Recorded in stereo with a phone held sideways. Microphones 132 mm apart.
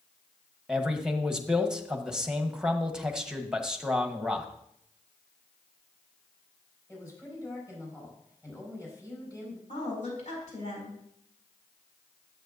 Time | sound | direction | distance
0.7 | a man speaking | 5° right (ahead or behind) | 1.1 m
6.9 | a woman speaking | 25° left (ahead or behind) | 5 m
9.7 | a woman speaking | 65° left (ahead or behind) | 5.5 m